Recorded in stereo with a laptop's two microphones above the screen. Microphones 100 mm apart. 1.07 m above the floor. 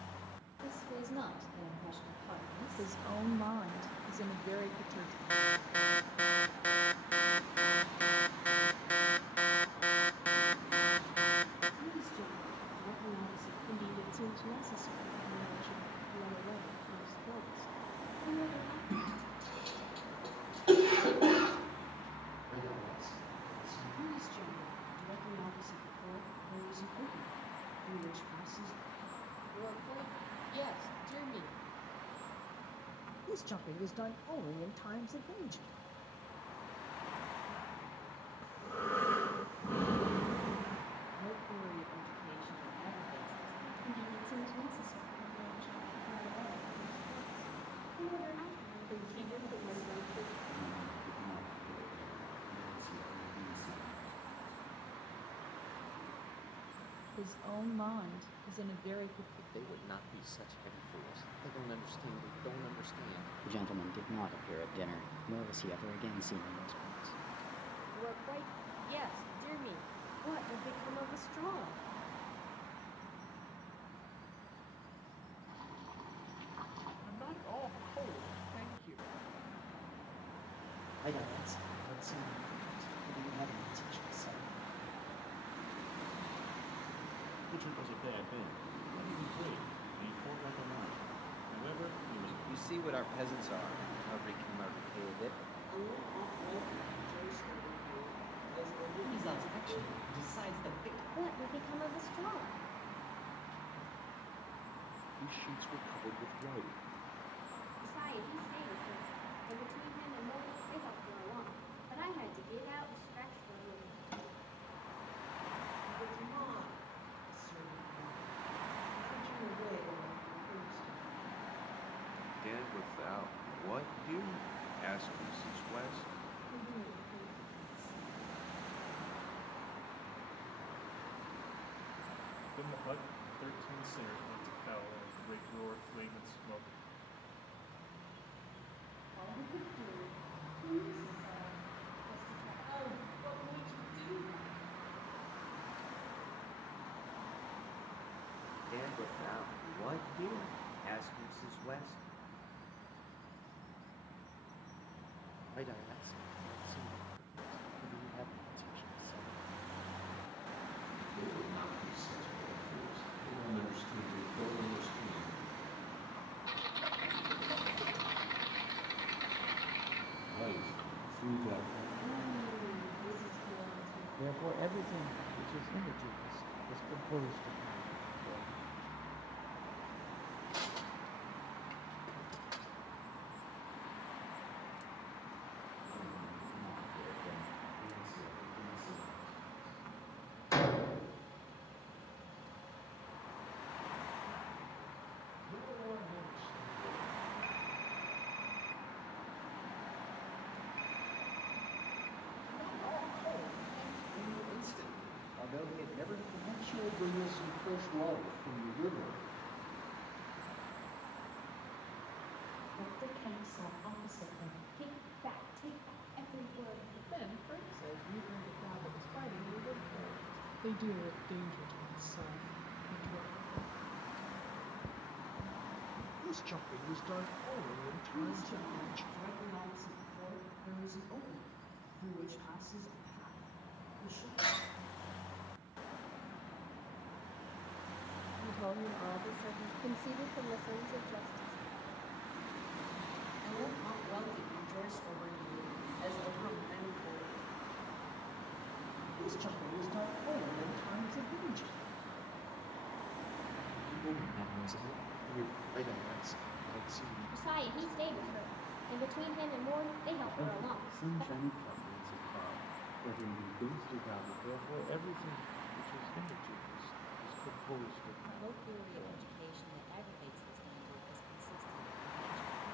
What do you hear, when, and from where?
0.6 s a woman speaking: 60° right (ahead or behind), 2.5 m
2.8 s a woman speaking: 35° right (ahead or behind), 1.0 m
5.3 s an alarm: 15° left (ahead or behind), 0.6 m
11.8 s a woman speaking: 40° left (ahead or behind), 1.8 m
13.7 s a woman speaking: 60° left (ahead or behind), 1.6 m
18.9 s a cough: 70° right (ahead or behind), 6 m
22.5 s a man speaking: 65° right (ahead or behind), 6 m
24.0 s a woman speaking: 55° right (ahead or behind), 2 m
29.5 s a woman speaking: 45° left (ahead or behind), 2 m
33.3 s a man speaking: 35° left (ahead or behind), 0.6 m
38.4 s breathing: 25° left (ahead or behind), 1.6 m
41.2 s a woman speaking: 15° left (ahead or behind), 1.1 m
43.8 s a woman speaking: 15° left (ahead or behind), 2.5 m
48.9 s a woman speaking: 15° right (ahead or behind), 3 m
50.5 s a man speaking: 20° right (ahead or behind), 8.5 m
57.2 s a woman speaking: 50° right (ahead or behind), 1.1 m
59.4 s a man speaking: 45° left (ahead or behind), 0.7 m
63.5 s a man speaking: 15° left (ahead or behind), 0.6 m
68.0 s a woman speaking: 20° right (ahead or behind), 0.6 m
70.2 s a woman speaking: 30° left (ahead or behind), 0.9 m
75.5 s boiling: 50° right (ahead or behind), 4 m
77.0 s a woman speaking: 15° left (ahead or behind), 0.9 m
81.0 s a man speaking: 80° right, 2 m
87.5 s a man speaking: 70° right (ahead or behind), 1.2 m
92.5 s a man speaking: 10° right (ahead or behind), 0.8 m
95.7 s a woman speaking: 80° right, 3 m
99.0 s a man speaking: 10° right (ahead or behind), 2.5 m
101.2 s a woman speaking: 10° left (ahead or behind), 2.5 m
105.2 s a man speaking: 15° right (ahead or behind), 0.5 m
107.8 s a woman speaking: 25° right (ahead or behind), 3.5 m
114.1 s a snare drum: 15° left (ahead or behind), 7 m
116.0 s a woman speaking: 80° right, 4.5 m
122.4 s a man speaking: 10° left (ahead or behind), 0.9 m
126.5 s a woman speaking: 50° left (ahead or behind), 2 m
132.6 s a man speaking: 60° left (ahead or behind), 1.4 m
139.2 s a woman speaking: 75° right (ahead or behind), 2.5 m
142.7 s a woman speaking: 60° right (ahead or behind), 5.5 m
148.7 s a man speaking: 25° left (ahead or behind), 0.8 m
155.5 s a man speaking: 15° left (ahead or behind), 0.5 m
161.0 s a man speaking: 90° right, 5.5 m
166.5 s typing on a keyboard: 40° right (ahead or behind), 0.8 m
170.3 s a man speaking: 85° right, 2 m
172.0 s a woman speaking: 65° right (ahead or behind), 9.5 m
174.2 s a man speaking: 40° right (ahead or behind), 0.5 m
180.5 s crushing: 45° right (ahead or behind), 1.7 m
185.8 s a man speaking: 70° right (ahead or behind), 5.5 m
190.5 s a door slam: 35° left (ahead or behind), 1.5 m
195.3 s a man speaking: 70° right (ahead or behind), 5 m
197.4 s a phone ringing: 35° left (ahead or behind), 1.2 m
202.5 s a woman speaking: 60° left (ahead or behind), 4.5 m
204.1 s a man speaking: 20° right (ahead or behind), 2 m
206.3 s a man speaking: 55° right (ahead or behind), 3 m
212.8 s a woman speaking: 10° left (ahead or behind), 5.5 m
214.8 s a woman speaking: 75° right (ahead or behind), 3 m
216.9 s a woman speaking: 20° left (ahead or behind), 1.6 m
220.6 s a woman speaking: 55° right (ahead or behind), 1.2 m
222.2 s tapping: 45° right (ahead or behind), 0.6 m
226.2 s a man speaking: 5° left (ahead or behind), 0.9 m
228.1 s a woman speaking: 20° right (ahead or behind), 6 m
234.4 s a door slam: 65° left (ahead or behind), 4.5 m
238.4 s a woman speaking: 15° left (ahead or behind), 1.1 m
239.8 s a woman speaking: 30° right (ahead or behind), 0.5 m
243.4 s a woman speaking: centre (ahead or behind), 10 m
249.2 s a man speaking: 45° right (ahead or behind), 2.5 m
253.9 s a woman speaking: 5° right (ahead or behind), 2.5 m
255.7 s a man speaking: centre (ahead or behind), 1.3 m
257.3 s a woman speaking: 55° right (ahead or behind), 1.7 m
260.2 s a man speaking: 55° left (ahead or behind), 1.7 m
264.4 s a man speaking: 60° left (ahead or behind), 1.0 m
268.4 s a woman speaking: 65° right (ahead or behind), 1.0 m